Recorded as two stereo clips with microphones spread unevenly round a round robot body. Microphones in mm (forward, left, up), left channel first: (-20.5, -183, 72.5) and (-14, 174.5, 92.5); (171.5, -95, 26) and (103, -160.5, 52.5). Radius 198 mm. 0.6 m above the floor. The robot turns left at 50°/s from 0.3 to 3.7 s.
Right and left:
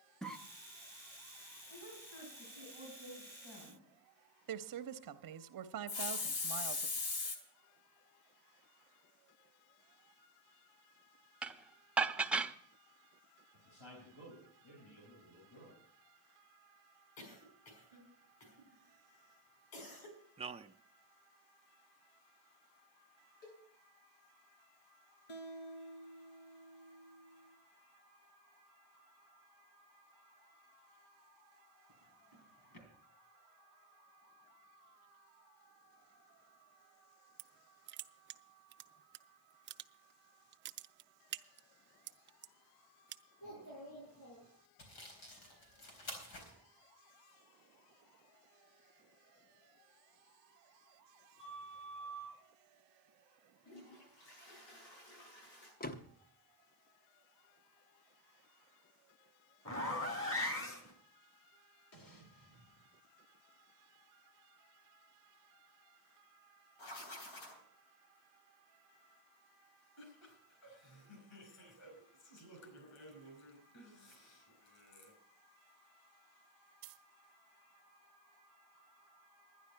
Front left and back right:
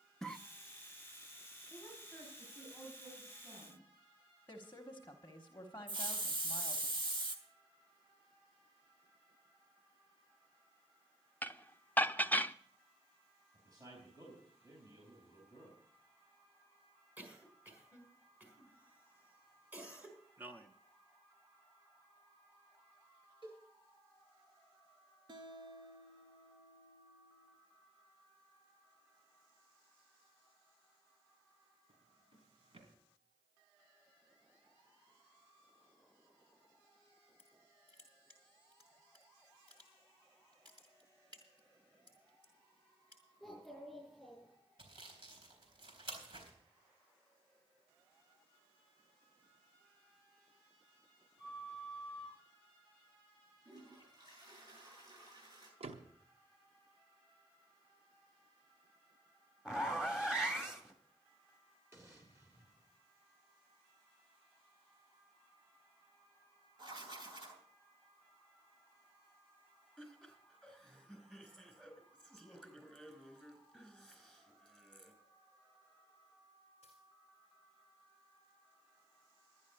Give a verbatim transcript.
Their service companies were five thousand miles. Beside the goat, their meal will grow. Nine. Looking around over.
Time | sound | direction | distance
0.2 | a cough | 10° right | 0.9 m
1.7 | a woman speaking | 10° right | 5.5 m
4.5 | a woman speaking | 95° left | 1.0 m
5.9 | a hiss | 95° right | 2 m
11.4 | dishes clattering | straight ahead | 0.6 m
13.5 | a man speaking | 85° right | 4.5 m
17.2 | a cough | 65° right | 5.5 m
20.4 | a man speaking | 145° left | 0.5 m
23.4 | a cowbell | 105° right | 10 m
25.3 | a guitar | 105° right | 1.9 m
31.9 | a drawer | 120° right | 3 m
37.4 | crushing | 150° left | 0.5 m
43.4 | a child speaking | 45° right | 7 m
44.8 | sawing | 110° right | 4 m
51.4 | a flute | 45° right | 6.5 m
53.6 | a toilet flushing | 90° right | 9 m
55.8 | a door slam | 150° right | 0.9 m
59.6 | a zipper | 45° right | 2.5 m
61.9 | an explosion | 70° right | 3 m
66.8 | writing | 95° right | 3.5 m
70.0 | laughter | 45° right | 5 m
76.8 | a dropped coin | 145° left | 1.2 m